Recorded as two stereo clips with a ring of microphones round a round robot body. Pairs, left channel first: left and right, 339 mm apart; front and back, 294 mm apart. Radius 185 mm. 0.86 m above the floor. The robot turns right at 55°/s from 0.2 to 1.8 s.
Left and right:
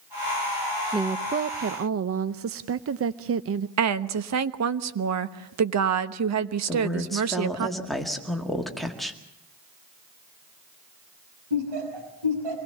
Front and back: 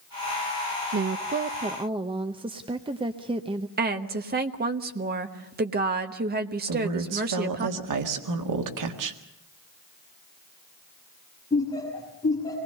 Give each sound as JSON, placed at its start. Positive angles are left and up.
{"t": 0.9, "sound": "a woman speaking", "azimuth_deg": -165, "distance_m": 0.7}
{"t": 3.8, "sound": "a woman speaking", "azimuth_deg": -125, "distance_m": 1.1}
{"t": 6.7, "sound": "a woman speaking", "azimuth_deg": 180, "distance_m": 1.9}
{"t": 11.5, "sound": "laughter", "azimuth_deg": -80, "distance_m": 5.0}